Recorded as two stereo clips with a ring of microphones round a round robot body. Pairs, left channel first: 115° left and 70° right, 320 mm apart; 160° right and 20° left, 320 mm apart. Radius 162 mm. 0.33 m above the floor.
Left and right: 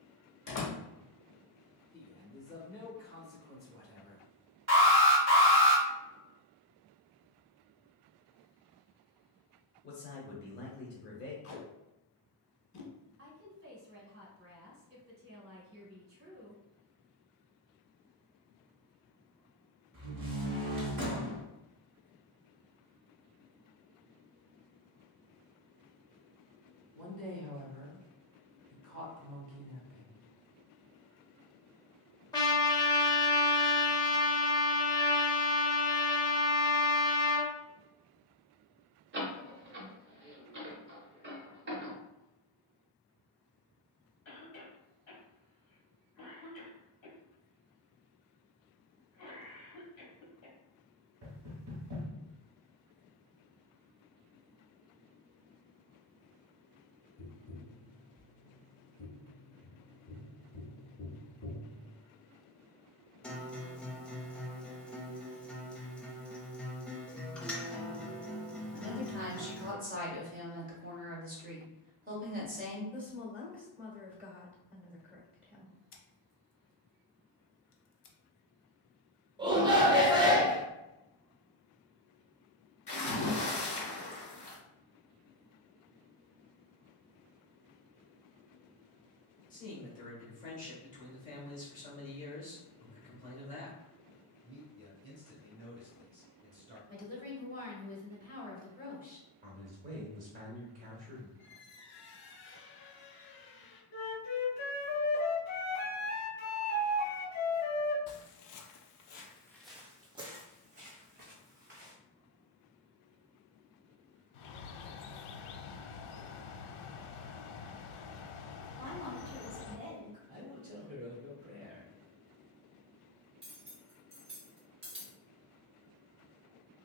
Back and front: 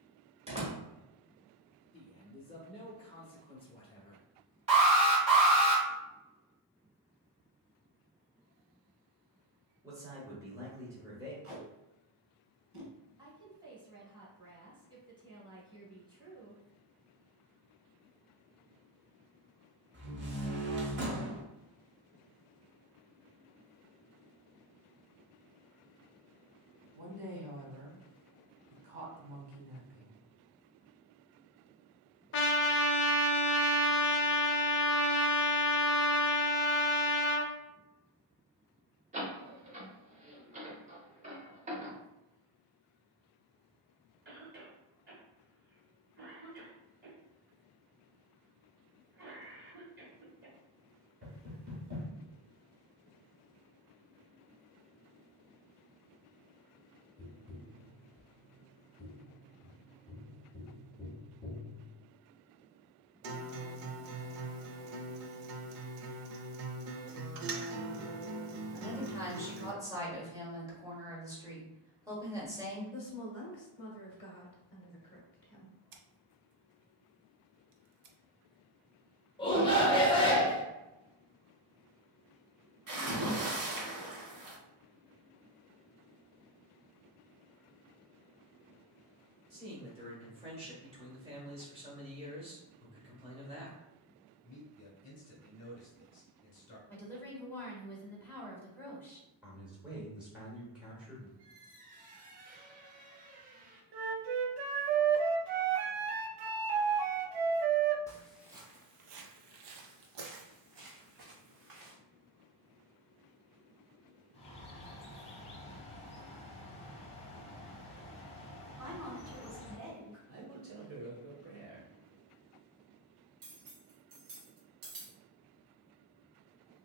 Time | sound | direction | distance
0.5 | a door slam | 85° left | 1.2 m
1.9 | a man speaking | 170° left | 0.9 m
4.7 | an alarm | 40° right | 1.7 m
9.8 | a man speaking | 95° left | 1.0 m
11.4 | tape being pulled | 75° left | 1.8 m
13.2 | a woman speaking | 45° right | 1.7 m
19.9 | a door slam | 25° right | 1.1 m
26.9 | a woman speaking | 40° right | 1.9 m
32.3 | a trumpet | 175° right | 0.6 m
39.1 | a door slam | 35° right | 1.0 m
44.2 | a cough | 75° left | 1.8 m
51.2 | knocking | 30° right | 1.6 m
57.2 | tapping | 140° left | 0.6 m
63.2 | a guitar | 25° left | 0.6 m
68.7 | a woman speaking | 45° right | 1.4 m
72.9 | a woman speaking | 140° right | 1.3 m
75.9 | scissors | 60° left | 0.6 m
79.4 | a shout | 115° right | 0.9 m
82.9 | a splash | 45° left | 1.6 m
89.5 | a man speaking | 75° left | 1.5 m
94.4 | a man speaking | 175° left | 1.4 m
96.9 | a woman speaking | 125° left | 1.2 m
99.4 | a man speaking | 60° right | 1.0 m
101.4 | a squeak | 75° left | 0.7 m
103.9 | a flute | 50° left | 0.6 m
108.1 | footsteps | 120° left | 0.7 m
114.3 | a bird | 130° left | 0.5 m
118.8 | a woman speaking | 5° right | 2.0 m
120.3 | a man speaking | 10° right | 1.2 m
123.4 | cutlery clinking | 5° left | 1.6 m